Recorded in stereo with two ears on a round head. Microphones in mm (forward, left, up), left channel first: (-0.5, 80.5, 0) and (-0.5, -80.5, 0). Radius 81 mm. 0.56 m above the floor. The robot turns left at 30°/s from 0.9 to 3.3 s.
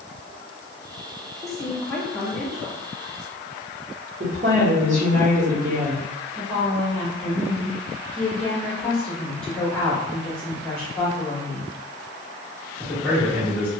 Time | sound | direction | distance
1.4 | a woman speaking | 35° left | 0.7 m
4.2 | a woman speaking | 50° right (ahead or behind) | 0.9 m
6.3 | a woman speaking | 5° left (ahead or behind) | 1.4 m
12.8 | a man speaking | 10° right (ahead or behind) | 1.3 m